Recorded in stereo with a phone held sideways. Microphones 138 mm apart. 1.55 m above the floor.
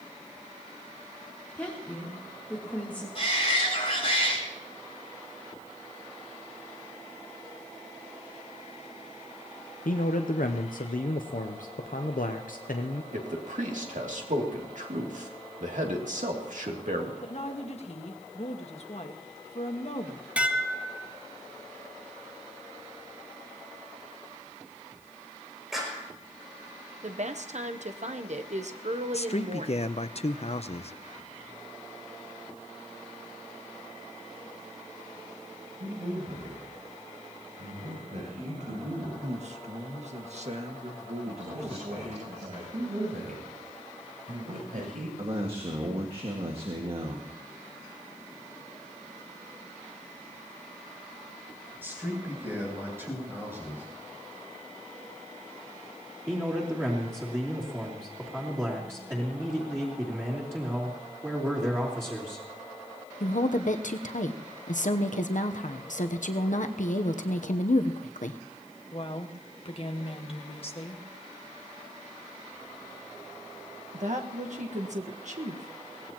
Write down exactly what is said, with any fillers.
Can't you? The queen said. He noted the remnants of the uniforms upon the blacks, and if the priest has spoken truth, the head itself should bear it. But neither did he, nor did his wife, for a moment. The best time to find it is early in the morning. The street began by two houses. Storms and sand and sway. Alas, what shall I say now? The street began by two houses. He noted the remnants of the uniforms upon the blacks, and immediately he demanded to know where were their officers. You hold a bit too tight, and so make his mouth hard, so that you will not be able to make him maneuver quickly. Well, began the man dubiously, that which he considered chief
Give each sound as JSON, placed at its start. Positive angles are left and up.
{"t": 1.6, "sound": "a woman speaking", "side_deg": 10, "distance_m": 3.0}
{"t": 3.1, "sound": "a shout", "side_deg": 45, "distance_m": 6.0}
{"t": 9.8, "sound": "a man speaking", "side_deg": 80, "distance_m": 0.7}
{"t": 13.1, "sound": "a man speaking", "side_deg": -65, "distance_m": 2.5}
{"t": 17.2, "sound": "a woman speaking", "side_deg": 50, "distance_m": 1.6}
{"t": 20.4, "sound": "dishes clattering", "side_deg": -10, "distance_m": 0.9}
{"t": 25.7, "sound": "a clap", "side_deg": 0, "distance_m": 6.5}
{"t": 27.0, "sound": "a woman speaking", "side_deg": -55, "distance_m": 0.9}
{"t": 29.1, "sound": "a man speaking", "side_deg": 50, "distance_m": 0.6}
{"t": 35.8, "sound": "a man speaking", "side_deg": -60, "distance_m": 8.0}
{"t": 39.2, "sound": "a man speaking", "side_deg": -55, "distance_m": 1.8}
{"t": 41.2, "sound": "a man speaking", "side_deg": -55, "distance_m": 9.0}
{"t": 42.7, "sound": "a man speaking", "side_deg": -80, "distance_m": 8.5}
{"t": 45.2, "sound": "a man speaking", "side_deg": -40, "distance_m": 1.9}
{"t": 51.8, "sound": "a man speaking", "side_deg": -15, "distance_m": 8.0}
{"t": 56.3, "sound": "a man speaking", "side_deg": -20, "distance_m": 3.0}
{"t": 63.2, "sound": "a woman speaking", "side_deg": 65, "distance_m": 0.9}
{"t": 68.9, "sound": "a woman speaking", "side_deg": 45, "distance_m": 1.7}
{"t": 73.9, "sound": "a woman speaking", "side_deg": -60, "distance_m": 1.5}